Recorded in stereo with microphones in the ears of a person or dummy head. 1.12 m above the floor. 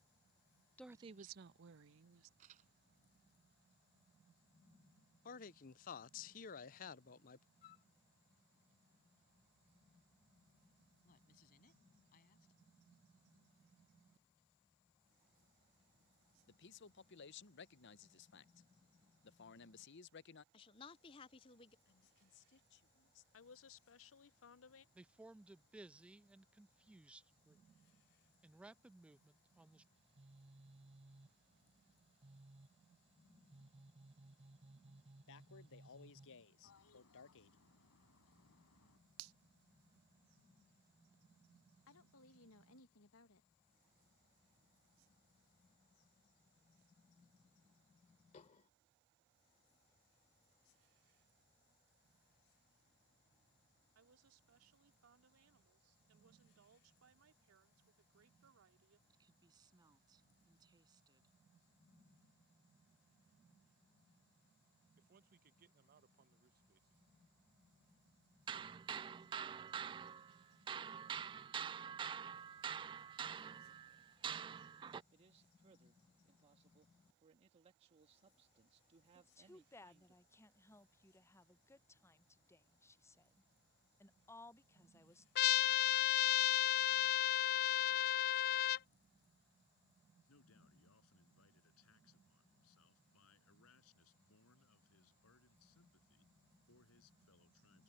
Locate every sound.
0.8 s a woman speaking: 5° left (ahead or behind); by 2.3 s 75° right (ahead or behind)
2.4 s crumpling: 40° right (ahead or behind)
5.2 s a man speaking: 40° left (ahead or behind)
7.6 s a flute: 50° left (ahead or behind)
11.0 s a woman speaking: 50° left (ahead or behind)
16.5 s a man speaking: 55° left (ahead or behind)
20.5 s a woman speaking: 25° left (ahead or behind)
21.9 s a woman speaking: 55° left (ahead or behind)
23.3 s a woman speaking: 60° left (ahead or behind)
24.9 s a man speaking: 5° right (ahead or behind)
29.9 s a phone buzzing: 30° right (ahead or behind)
35.3 s a man speaking: 70° left (ahead or behind)
36.6 s a toilet flushing: 85° left
39.2 s a finger snap: 80° right
41.9 s a woman speaking: 70° left (ahead or behind)
48.3 s dishes clattering: 40° left (ahead or behind)
54.0 s a woman speaking: 75° right (ahead or behind)
59.1 s a woman speaking: 20° right (ahead or behind)
65.0 s a man speaking: 50° right (ahead or behind)
68.5 s hammering: 25° right (ahead or behind)
75.1 s a man speaking: 35° right (ahead or behind)
79.2 s a woman speaking: 15° left (ahead or behind)
85.3 s a trumpet: 45° left (ahead or behind)
90.3 s a man speaking: 85° left